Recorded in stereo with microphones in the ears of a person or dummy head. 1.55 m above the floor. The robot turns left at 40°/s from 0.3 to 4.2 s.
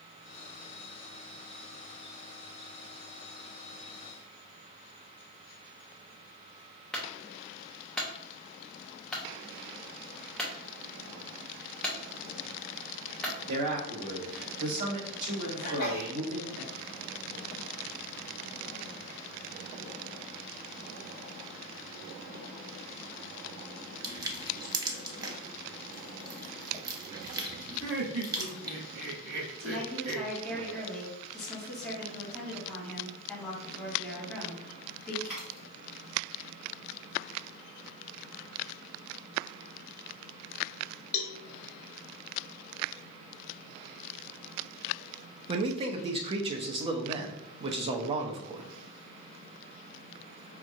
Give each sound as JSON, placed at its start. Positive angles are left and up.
{"t": 6.9, "sound": "a clunk", "side_deg": 10, "distance_m": 0.7}
{"t": 13.5, "sound": "a man speaking", "side_deg": -40, "distance_m": 1.3}
{"t": 15.6, "sound": "a sneeze", "side_deg": 75, "distance_m": 1.3}
{"t": 24.0, "sound": "crushing", "side_deg": -25, "distance_m": 0.6}
{"t": 27.8, "sound": "laughter", "side_deg": -75, "distance_m": 1.8}
{"t": 29.6, "sound": "a woman speaking", "side_deg": 10, "distance_m": 1.7}
{"t": 35.2, "sound": "a dropped coin", "side_deg": 0, "distance_m": 1.8}
{"t": 41.1, "sound": "a cowbell", "side_deg": 35, "distance_m": 0.8}
{"t": 45.5, "sound": "a man speaking", "side_deg": -25, "distance_m": 0.5}